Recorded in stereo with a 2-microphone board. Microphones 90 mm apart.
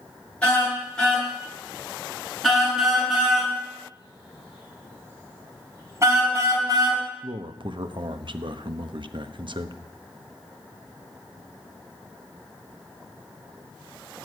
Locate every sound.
0.4 s a car horn: 10° left (ahead or behind), 9 m; by 7.0 s 45° right (ahead or behind), 5 m
7.2 s a man speaking: 60° right (ahead or behind), 1.1 m